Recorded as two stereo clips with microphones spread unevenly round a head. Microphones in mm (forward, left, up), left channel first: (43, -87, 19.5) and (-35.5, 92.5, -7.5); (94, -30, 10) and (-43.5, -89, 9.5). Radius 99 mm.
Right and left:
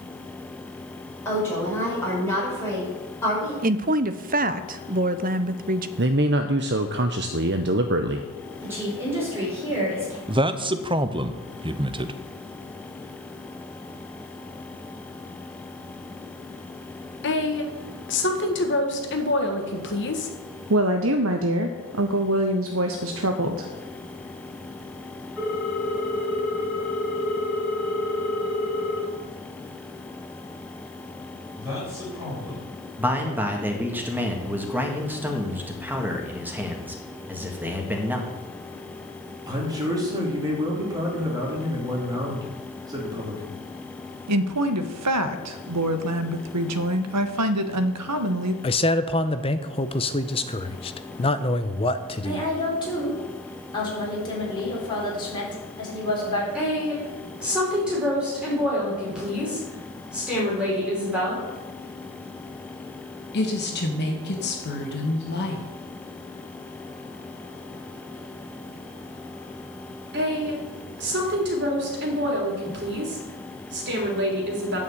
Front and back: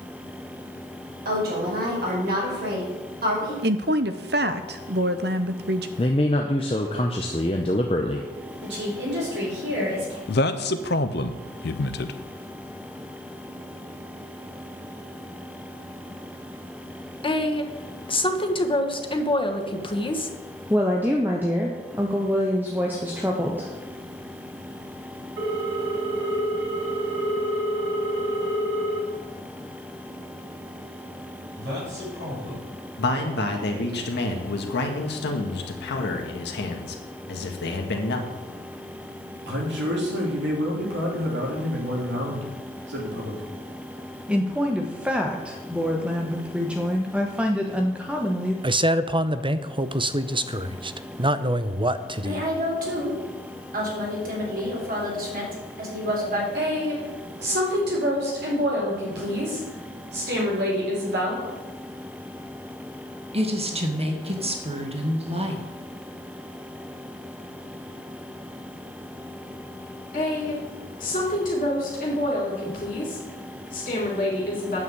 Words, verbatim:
Ojo and I are not afraid, are we? In point of fact, Lord Lambeth rejoined, they may not do so consciously and deliberately. Chief industry here is... That's the problem, he admitted. A something to roast and boil, if you please. Well, I do, my dear. Uncle William's voice was troubled. That's the problem. By and by they reached a man who was grinding stones to powder in his hands, as if they had been nothing. I'm sure, sir, you may well be proud to have outed him in one round, said the publican. In point of fact, Lord Lambeth rejoined, I find it uncommonly... I sat upon the bank hopelessly discouraged, not knowing what to do. May I go too? Asked one timidly of Father de Smet, as he was about... A something to roast and boil, if you please, stammered Lady Isabel. It is to make its burden light. A something to roast and boil, if you please, stammered Lady Isabel.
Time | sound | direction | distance
1.2 | a woman speaking | 145° right | 5.5 m
3.6 | a woman speaking | 165° left | 0.5 m
6.0 | a man speaking | 80° left | 0.6 m
8.6 | a woman speaking | 165° right | 5 m
10.3 | a man speaking | 50° left | 0.7 m
17.2 | a woman speaking | 35° right | 1.5 m
20.7 | a woman speaking | 125° left | 0.7 m
25.4 | a ringtone | 155° right | 5.5 m
31.6 | a man speaking | 165° right | 6.5 m
33.0 | a man speaking | 30° left | 1.8 m
39.5 | a man speaking | 175° right | 3 m
44.3 | a woman speaking | 120° left | 0.9 m
48.6 | a man speaking | 110° right | 0.6 m
52.2 | a woman speaking | 135° right | 3.5 m
56.5 | a woman speaking | 160° right | 4.5 m
63.3 | a woman speaking | 105° right | 2 m
70.1 | a woman speaking | 80° left | 3 m